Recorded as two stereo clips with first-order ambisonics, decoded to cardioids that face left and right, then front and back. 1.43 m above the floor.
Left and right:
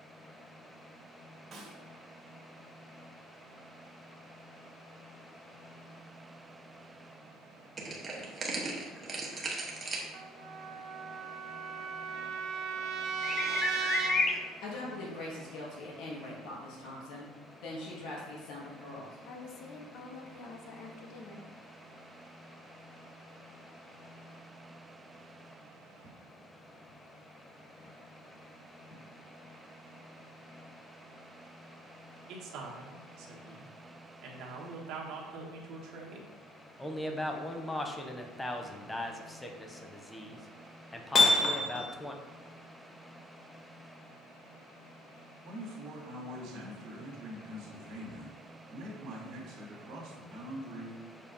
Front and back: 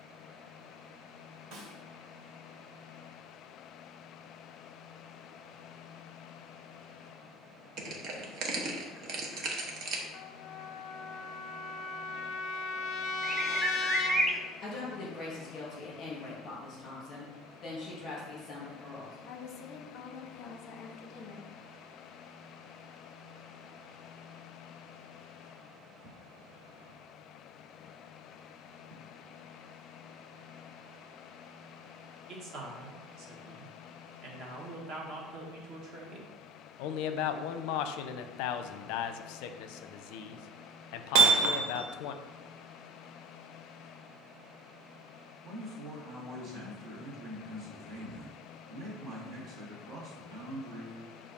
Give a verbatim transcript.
I don't believe Grace is guilty at any rate, thought Miss Thompson. Then she addressed the assembled girls. I was sitting on the piazza after dinner. It's I, said he, and now wilt thou not put me to a trade? Only about one Martian in a thousand dies of sickness and disease, and possibly about twenty. Twenty-four hours after entering Pennsylvania, made my exit across the boundary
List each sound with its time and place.
1.5 s a snare drum: 160° right, 2 m
7.8 s crushing: 160° right, 0.9 m
10.1 s a trumpet: 50° right, 0.6 m
13.2 s a bird: 120° left, 0.5 m
14.6 s a woman speaking: 60° left, 2.5 m
19.2 s a woman speaking: 50° left, 1.0 m
26.0 s footsteps: 110° left, 2.5 m; by 29.1 s 170° left, 1.4 m
32.3 s a man speaking: 130° right, 1.3 m
36.8 s a man speaking: 10° left, 0.6 m
41.1 s hammering: 150° left, 0.8 m
45.4 s a man speaking: 125° right, 2.5 m